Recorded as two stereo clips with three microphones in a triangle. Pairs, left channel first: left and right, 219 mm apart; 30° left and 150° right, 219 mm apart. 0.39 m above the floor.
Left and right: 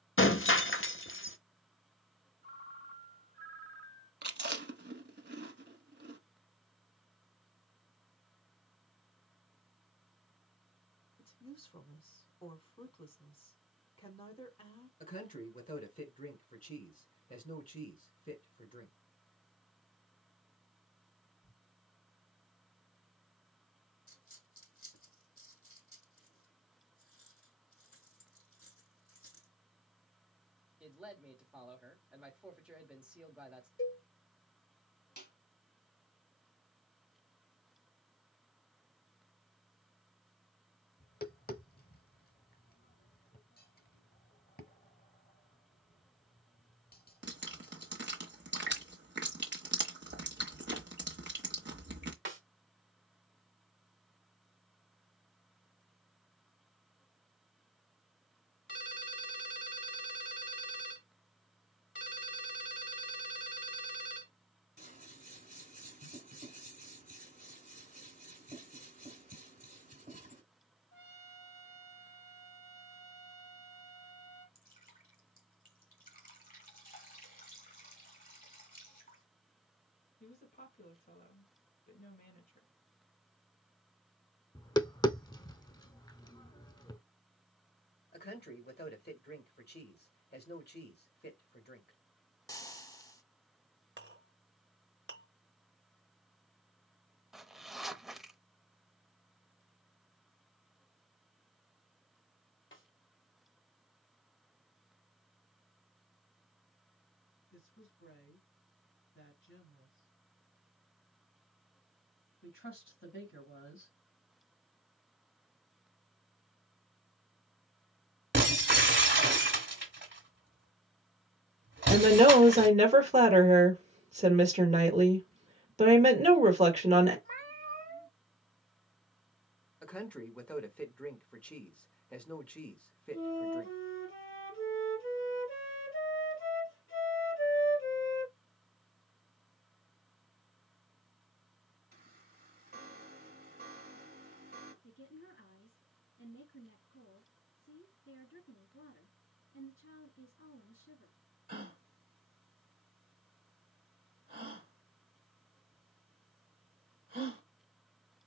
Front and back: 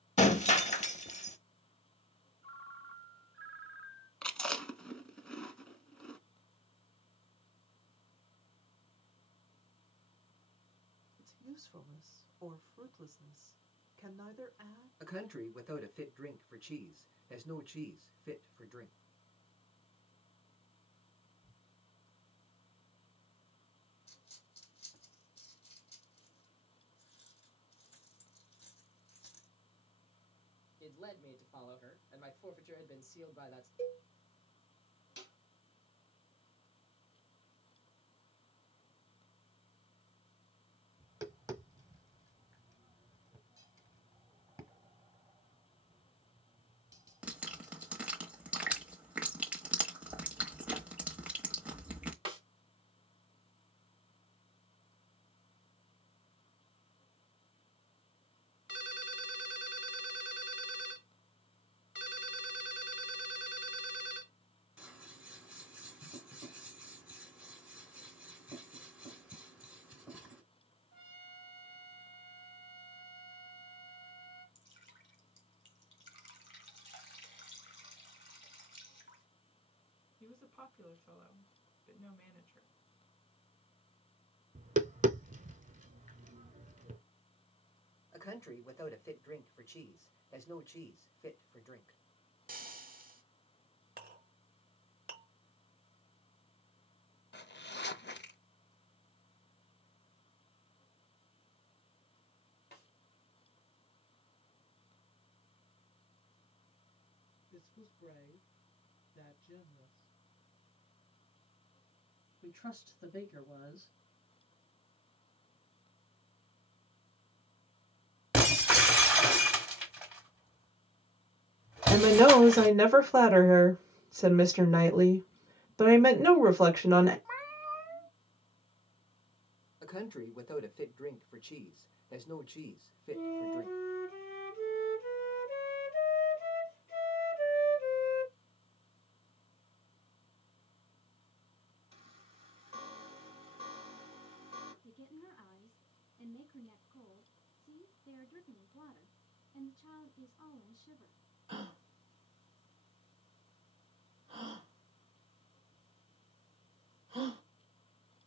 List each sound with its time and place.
0.2 s breaking glass: 80° left, 0.6 m
2.4 s a ringtone: 135° right, 0.9 m
4.2 s chewing: 55° right, 0.8 m
11.2 s a woman speaking: 145° left, 1.1 m
15.0 s a man speaking: 125° left, 1.5 m
21.4 s a thud: 110° left, 1.9 m
24.1 s a dropped coin: 90° left, 2.5 m
30.8 s a man speaking: 15° right, 1.2 m
33.8 s a cowbell: 90° left, 2 m
35.2 s a snare drum: 55° left, 1.9 m
41.0 s tapping: 135° left, 0.8 m
47.2 s dripping: 65° right, 1.0 m
52.2 s a snare drum: 90° right, 1.4 m
58.7 s a ringtone: 60° left, 1.7 m
64.8 s scissors: 65° right, 2 m
70.9 s a trumpet: 65° left, 2.5 m
74.5 s dripping: 50° left, 1.8 m
80.2 s a woman speaking: 115° left, 1.8 m
84.5 s tapping: 160° left, 0.5 m
88.1 s a man speaking: 100° left, 1.4 m
92.5 s frying: 165° left, 0.5 m
94.0 s a clink: 110° right, 1.0 m
97.3 s a zipper: straight ahead, 0.5 m
102.7 s a snare drum: 70° left, 2.0 m
107.5 s a woman speaking: 65° left, 2 m
112.4 s a woman speaking: 65° left, 2.5 m
118.3 s breaking glass: 65° right, 1.5 m
121.9 s a woman speaking: 90° right, 1.4 m
127.2 s a cat meowing: 65° right, 1.4 m
129.8 s a man speaking: 15° left, 0.8 m
133.1 s a flute: 70° left, 2 m
141.9 s a chime: 100° right, 1.9 m
144.8 s a woman speaking: 100° left, 2.5 m
151.5 s a gasp: 100° right, 1.5 m